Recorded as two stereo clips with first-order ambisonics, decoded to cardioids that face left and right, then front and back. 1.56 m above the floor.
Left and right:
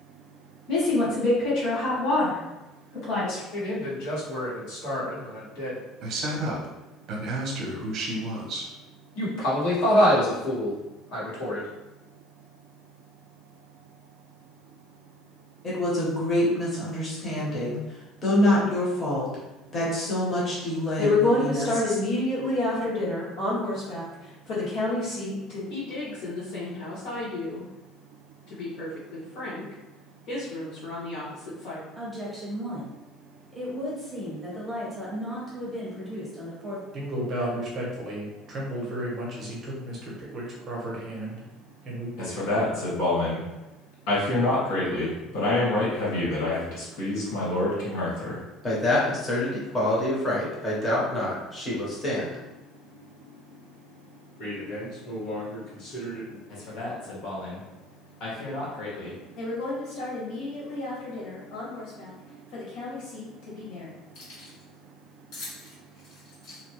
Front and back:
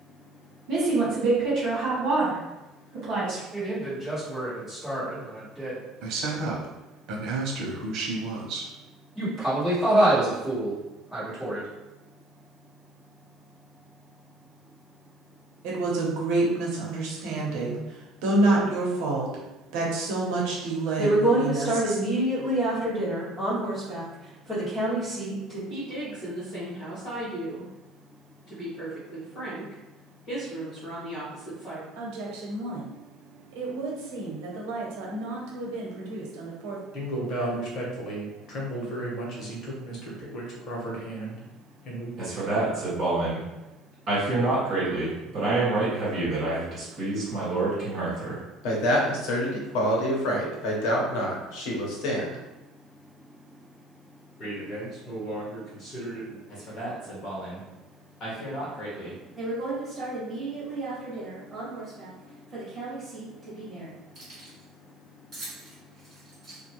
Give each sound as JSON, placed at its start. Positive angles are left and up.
{"t": 0.7, "sound": "a woman speaking", "azimuth_deg": 130, "distance_m": 1.3}
{"t": 3.5, "sound": "a man speaking", "azimuth_deg": 85, "distance_m": 1.6}
{"t": 6.0, "sound": "a man speaking", "azimuth_deg": -140, "distance_m": 0.7}
{"t": 9.2, "sound": "a man speaking", "azimuth_deg": 85, "distance_m": 1.7}
{"t": 15.6, "sound": "a woman speaking", "azimuth_deg": 160, "distance_m": 0.9}
{"t": 21.0, "sound": "a woman speaking", "azimuth_deg": 100, "distance_m": 1.4}
{"t": 25.7, "sound": "a woman speaking", "azimuth_deg": 60, "distance_m": 1.2}
{"t": 31.9, "sound": "a woman speaking", "azimuth_deg": -170, "distance_m": 0.9}
{"t": 36.9, "sound": "a man speaking", "azimuth_deg": -35, "distance_m": 0.8}
{"t": 42.2, "sound": "a man speaking", "azimuth_deg": 115, "distance_m": 1.9}
{"t": 48.6, "sound": "a man speaking", "azimuth_deg": 15, "distance_m": 0.8}
{"t": 54.4, "sound": "a man speaking", "azimuth_deg": 55, "distance_m": 1.7}
{"t": 56.5, "sound": "a man speaking", "azimuth_deg": 50, "distance_m": 1.1}
{"t": 59.4, "sound": "a woman speaking", "azimuth_deg": 105, "distance_m": 1.8}
{"t": 64.2, "sound": "keys jangling", "azimuth_deg": 110, "distance_m": 1.6}